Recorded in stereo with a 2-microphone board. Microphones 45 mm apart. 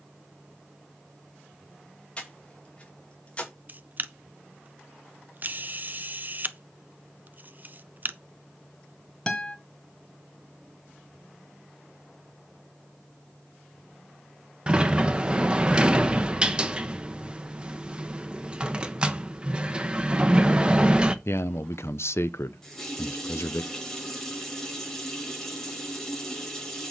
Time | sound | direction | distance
2.2 | breathing | 30° left (ahead or behind) | 3 m
3.7 | a camera shutter | 40° right (ahead or behind) | 0.6 m
9.3 | a guitar | 20° left (ahead or behind) | 1.4 m
14.7 | a sliding door | 25° right (ahead or behind) | 0.9 m
21.2 | a man speaking | 75° left (ahead or behind) | 0.7 m
22.6 | a running tap | 10° left (ahead or behind) | 5.5 m